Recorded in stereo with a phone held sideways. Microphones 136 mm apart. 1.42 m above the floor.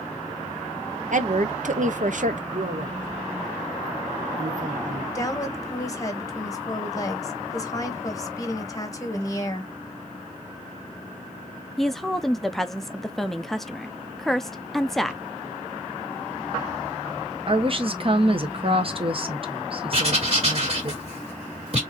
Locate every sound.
1.1 s a woman speaking: 65° right (ahead or behind), 0.8 m
2.5 s a man speaking: 65° right (ahead or behind), 1.3 m
5.2 s a woman speaking: 25° left (ahead or behind), 1.2 m
11.8 s a woman speaking: centre (ahead or behind), 0.5 m
17.5 s a woman speaking: 40° right (ahead or behind), 1.2 m
19.9 s writing: 50° right (ahead or behind), 3 m